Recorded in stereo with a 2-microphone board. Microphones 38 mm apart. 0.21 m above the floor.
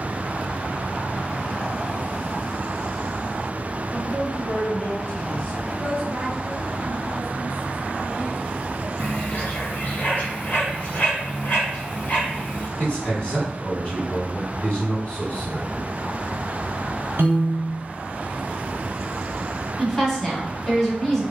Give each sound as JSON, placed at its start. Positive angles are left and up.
{"t": 3.9, "sound": "a man speaking", "side_deg": 20, "distance_m": 1.1}
{"t": 5.7, "sound": "a woman speaking", "side_deg": -5, "distance_m": 1.1}
{"t": 9.0, "sound": "a bird", "side_deg": 45, "distance_m": 1.3}
{"t": 12.8, "sound": "a man speaking", "side_deg": 30, "distance_m": 1.4}
{"t": 17.2, "sound": "a piano", "side_deg": -80, "distance_m": 1.0}
{"t": 19.8, "sound": "a woman speaking", "side_deg": 10, "distance_m": 1.5}